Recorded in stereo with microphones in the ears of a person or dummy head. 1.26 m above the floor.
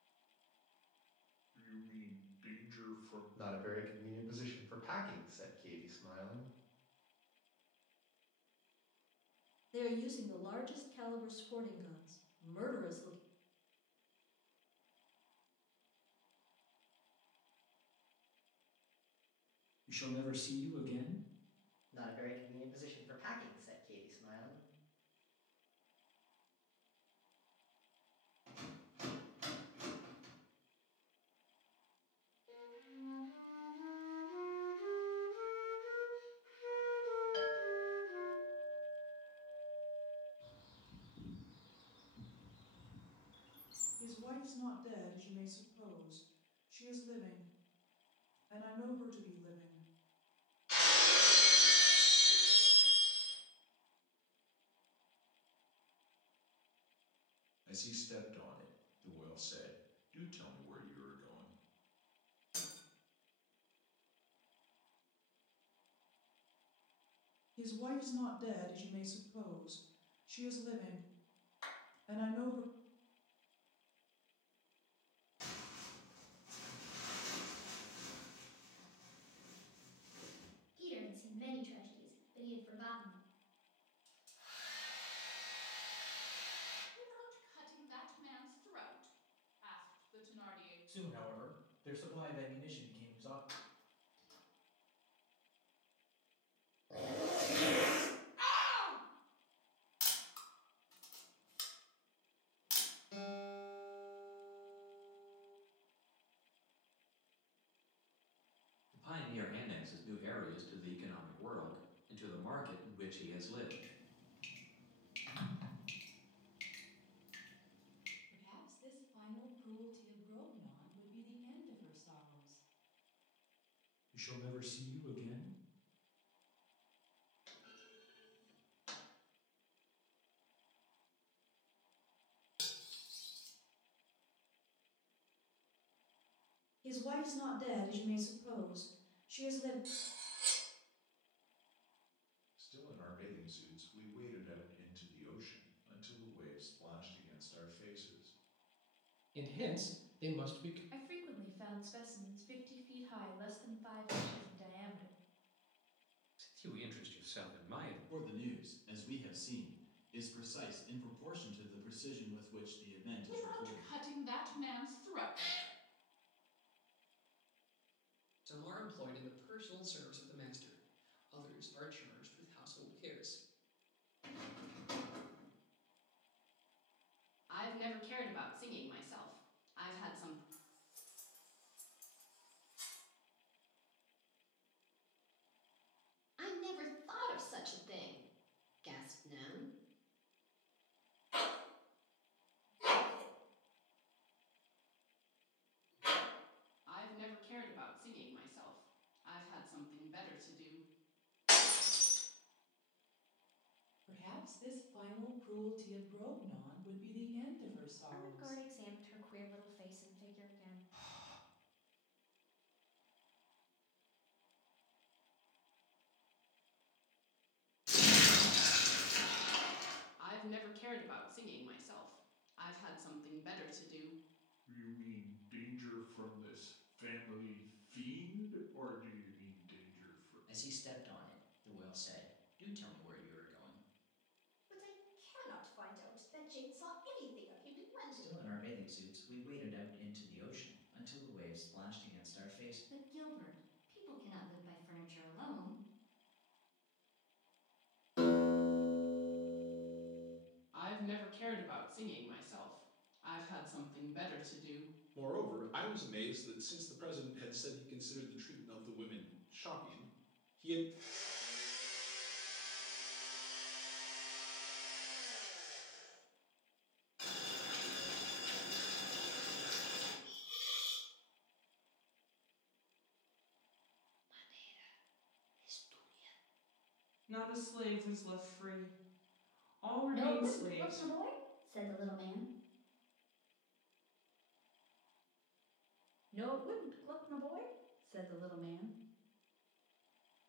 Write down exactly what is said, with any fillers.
You mean danger from... Not a very convenient position for packing, said Katie, smiling. They are using the largest caliber sporting guns. Murderous looking. We shall never see you again? Not a very convenient position for packing, said Katie, smiling. His wife is not dead, as you may suppose. She is living, and I know her to be living. As he stepped on it, the whale said, "Do tell me where you are going." His wife is not dead, as you may suppose. She is living, and I know her... Peter had seen many tragedies, but he had forgotten. Man's throat? Asked the Thénardier. Soon, however, their supply of ammunition became exhausted. Ah! The pioneer annexes new areas to the economic world and to the market in which he has lived. This final cruelty of Grognon would be the end of her sorrows. We shall never see you again? His wife is not dead, as you may suppose. She has lived... Still in our bathing suits, we waded out into the ocean until the waves splashed against our faces. And hence, they must be... I frequently found specimens fifty feet high, less than five inches in diameter. Since you interest yourself in my... Or the news, as we have seen, is precise in proportion to the precision with which the event is reported. Without cutting that man's throat. Some are employed in the personal service of the master. Others are charged with household cares. I've never cared about singing myself. I've had some... I never thought of such a thing, gasped Nan. I've never cared about singing myself. I've had something better to do. Perhaps this final cruelty of Grognon would be the end of her sorrows. Ermengarde examined her queer little face and figure again. I've never cared about singing myself. I've had something better to do. You mean danger from this family fiend, or do you mean danger from... As he stepped on it, the whale said, "Do tell me where you are going." But I cannot find out that Jane saw anything of him in London. Still in our bathing suits, we waded out into the ocean until the waves splashed against our faces. But Gilbert, people cannot live by furniture alone. I've never cared about singing myself. I've had something better to do. Moreover, I was amazed that since the president had said he considered the treatment of the women shocking, he had... Not a slave was left free. All were made slaves. What's the boy? Said the little man. No, it wouldn't, look, my boy, said the little man.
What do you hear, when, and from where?
1.5 s a man speaking: 85° left, 1.3 m
3.4 s a man speaking: 5° left (ahead or behind), 0.8 m
9.7 s a woman speaking: 60° left (ahead or behind), 0.7 m
19.9 s a man speaking: 60° left (ahead or behind), 1.1 m
21.9 s a man speaking: 60° left (ahead or behind), 1.2 m
28.5 s a rattle: 40° right (ahead or behind), 0.7 m
32.5 s a flute: 25° left (ahead or behind), 0.9 m
37.3 s a clink: 80° left, 1.2 m
40.4 s a bird: 75° left (ahead or behind), 1.5 m
44.0 s a woman speaking: 70° left (ahead or behind), 2.0 m
50.7 s breaking glass: 60° left (ahead or behind), 1.7 m
57.7 s a man speaking: 75° left (ahead or behind), 1.0 m
62.5 s breaking glass: 50° left (ahead or behind), 1.2 m
67.6 s a woman speaking: 30° left (ahead or behind), 0.6 m
71.6 s a clap: 80° left, 1.9 m
75.4 s tearing paper: 55° left (ahead or behind), 1.0 m
80.8 s a woman speaking: 85° left, 1.9 m
84.0 s a hair dryer: 65° left (ahead or behind), 1.7 m
87.0 s a woman speaking: 60° left (ahead or behind), 1.1 m
90.9 s a man speaking: 20° left (ahead or behind), 0.9 m
93.5 s keys jangling: 60° left (ahead or behind), 1.4 m
96.9 s a zipper: 10° left (ahead or behind), 0.8 m
98.4 s a scream: 20° left (ahead or behind), 0.9 m
100.0 s a camera shutter: 20° left (ahead or behind), 0.6 m
103.1 s a guitar: 60° left (ahead or behind), 1.0 m
108.9 s a man speaking: 70° left (ahead or behind), 1.3 m
113.7 s dripping: 45° left (ahead or behind), 0.9 m
118.3 s a woman speaking: 70° left (ahead or behind), 1.5 m
124.1 s a man speaking: 70° left (ahead or behind), 1.1 m
127.5 s a clunk: 35° left (ahead or behind), 0.6 m
132.6 s cutlery clinking: 60° left (ahead or behind), 0.6 m
136.8 s a woman speaking: 40° left (ahead or behind), 0.9 m
139.8 s cutlery clinking: 50° right (ahead or behind), 0.6 m
142.6 s a man speaking: 60° left (ahead or behind), 0.8 m
149.3 s a man speaking: 30° right (ahead or behind), 0.8 m
150.9 s a woman speaking: 10° right (ahead or behind), 0.7 m
154.1 s a gunshot: 35° right (ahead or behind), 0.7 m
156.4 s a man speaking: 50° right (ahead or behind), 0.5 m
158.1 s a man speaking: 75° left (ahead or behind), 1.5 m
163.3 s a woman speaking: 65° left (ahead or behind), 1.5 m
165.3 s a cat meowing: 60° left (ahead or behind), 1.1 m
168.5 s a man speaking: 35° left (ahead or behind), 0.8 m
174.2 s a rattle: 20° left (ahead or behind), 0.6 m
177.5 s a woman speaking: 55° left (ahead or behind), 0.9 m
180.5 s scissors: 80° left, 1.5 m
186.4 s a woman speaking: 5° right (ahead or behind), 0.7 m
191.3 s a zipper: 50° left (ahead or behind), 1.3 m
196.9 s a woman speaking: 55° left (ahead or behind), 1.6 m
201.5 s breaking glass: 70° left (ahead or behind), 1.3 m
204.1 s a woman speaking: 40° left (ahead or behind), 0.9 m
208.1 s a woman speaking: 15° left (ahead or behind), 0.5 m
210.9 s breathing: 45° left (ahead or behind), 1.4 m
217.9 s crumpling: 75° left (ahead or behind), 0.9 m
220.2 s a woman speaking: 65° left (ahead or behind), 0.6 m
224.7 s a man speaking: 40° left (ahead or behind), 1.3 m
230.5 s a man speaking: 70° left (ahead or behind), 1.0 m
234.7 s a woman speaking: 40° left (ahead or behind), 1.0 m
238.1 s a man speaking: 55° left (ahead or behind), 1.2 m
242.9 s a woman speaking: 40° left (ahead or behind), 1.3 m
248.2 s a guitar: 60° left (ahead or behind), 1.2 m
250.7 s a woman speaking: 80° left, 1.4 m
255.2 s a man speaking: 5° right (ahead or behind), 0.6 m
260.9 s a blender: 55° left (ahead or behind), 1.3 m
267.2 s boiling: 80° left, 1.9 m
270.2 s a hiss: 15° left (ahead or behind), 0.5 m
274.3 s whispering: 35° right (ahead or behind), 0.6 m
277.3 s a woman speaking: 70° left (ahead or behind), 1.0 m
280.1 s a woman speaking: 65° left (ahead or behind), 1.6 m
286.3 s a woman speaking: 35° right (ahead or behind), 0.5 m